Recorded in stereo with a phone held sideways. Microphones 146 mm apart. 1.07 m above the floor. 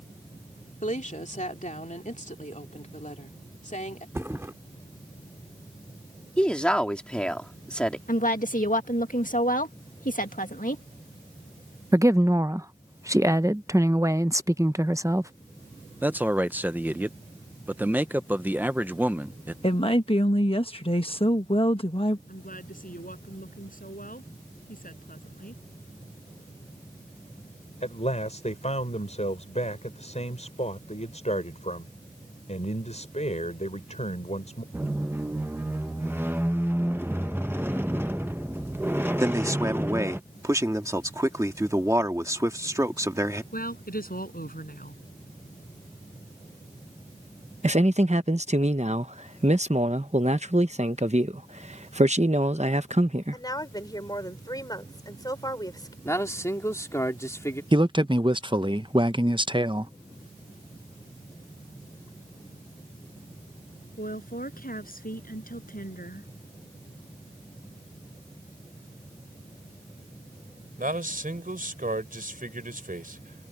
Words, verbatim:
Felicia sat down and instantly opened the letter, saying, "He is always pale," said he. "I'm glad to see you up and looking so well," he said pleasantly. "Forgive Nora," she added, turning away and speaking to herself. "That's all right," said the idiot. "But the makeup of the average woman..." It, it might be only yesterday, so well do I..." "I'm glad to see you up and looking so well," he said pleasantly. At last they found themselves back at the same spot they had started from, and in despair they returned once more. Then they swam away, pushing themselves quickly through the water with swift strokes of their head. "Well, it is all over now. If anything happens to me now, Miss Mona will naturally think of you, for she knows I have come here. And now I've been here more than three months, and so far we have... Not a single scar disfigured..." He looked at me wistfully, wagging his tail. "Boil four calves' feet until tender." Not a single scar disfigured his face.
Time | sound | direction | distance
0.8 | a woman speaking | 55° left (ahead or behind) | ?
4.2 | a thud | 20° right (ahead or behind) | ?
6.4 | a woman speaking | 5° left (ahead or behind) | ?
8.1 | a woman speaking | 65° left (ahead or behind) | ?
11.9 | a woman speaking | 20° right (ahead or behind) | ?
16.0 | a man speaking | 10° right (ahead or behind) | ?
19.6 | a woman speaking | 40° left (ahead or behind) | ?
22.3 | a woman speaking | 70° left (ahead or behind) | ?
27.8 | a man speaking | 50° left (ahead or behind) | ?
34.7 | a squeak | 15° right (ahead or behind) | ?
39.2 | a man speaking | 20° right (ahead or behind) | ?
43.5 | a woman speaking | 85° left | ?
47.6 | a man speaking | 50° right (ahead or behind) | ?
53.3 | a woman speaking | 25° left (ahead or behind) | ?
56.0 | a man speaking | 20° left (ahead or behind) | ?
57.7 | a man speaking | 35° right (ahead or behind) | ?
64.0 | a woman speaking | 80° left | ?
70.8 | a man speaking | 75° right (ahead or behind) | ?